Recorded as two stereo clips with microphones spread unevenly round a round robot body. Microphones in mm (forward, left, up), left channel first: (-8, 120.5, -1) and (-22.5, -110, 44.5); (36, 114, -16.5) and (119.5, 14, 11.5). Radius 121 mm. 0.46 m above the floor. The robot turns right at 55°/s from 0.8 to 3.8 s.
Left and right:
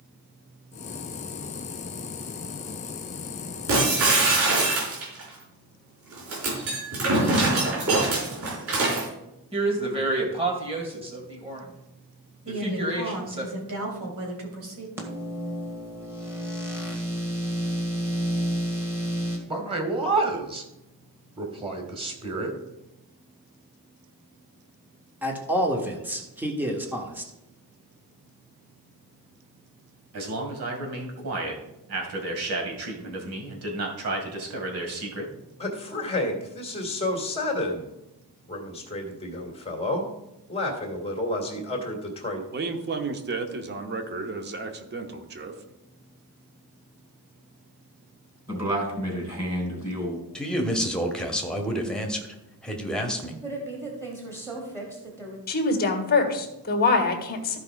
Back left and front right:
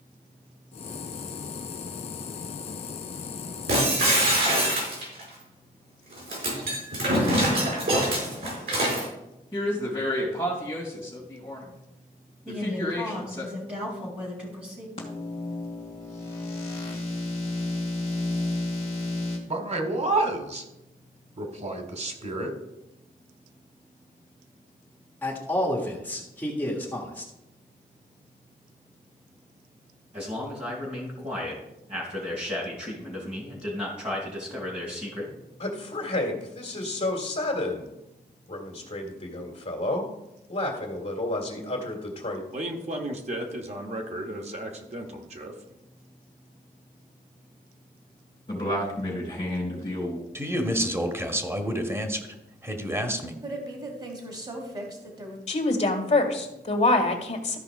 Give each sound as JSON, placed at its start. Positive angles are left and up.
{"t": 3.7, "sound": "breaking glass", "azimuth_deg": -70, "distance_m": 4.5}
{"t": 9.5, "sound": "a woman speaking", "azimuth_deg": -165, "distance_m": 2.5}
{"t": 12.4, "sound": "a woman speaking", "azimuth_deg": -120, "distance_m": 3.0}
{"t": 15.0, "sound": "a microwave", "azimuth_deg": 180, "distance_m": 1.8}
{"t": 19.5, "sound": "a man speaking", "azimuth_deg": -25, "distance_m": 1.8}
{"t": 25.2, "sound": "a man speaking", "azimuth_deg": 170, "distance_m": 1.5}
{"t": 30.1, "sound": "a man speaking", "azimuth_deg": -120, "distance_m": 2.5}
{"t": 35.6, "sound": "a man speaking", "azimuth_deg": 140, "distance_m": 2.0}
{"t": 42.5, "sound": "a man speaking", "azimuth_deg": -65, "distance_m": 1.1}
{"t": 48.5, "sound": "a man speaking", "azimuth_deg": -165, "distance_m": 3.5}
{"t": 50.4, "sound": "a man speaking", "azimuth_deg": 25, "distance_m": 1.2}
{"t": 53.4, "sound": "a woman speaking", "azimuth_deg": -10, "distance_m": 1.5}
{"t": 55.5, "sound": "a woman speaking", "azimuth_deg": 125, "distance_m": 1.6}